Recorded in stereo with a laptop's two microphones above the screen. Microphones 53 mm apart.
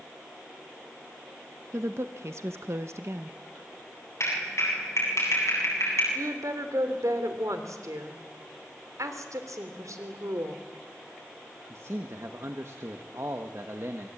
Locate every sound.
1.7 s a woman speaking: 55° right (ahead or behind), 1.1 m
4.2 s a clap: 60° left (ahead or behind), 8.5 m
6.2 s a woman speaking: 80° right, 3.5 m
11.7 s a man speaking: 60° right (ahead or behind), 1.5 m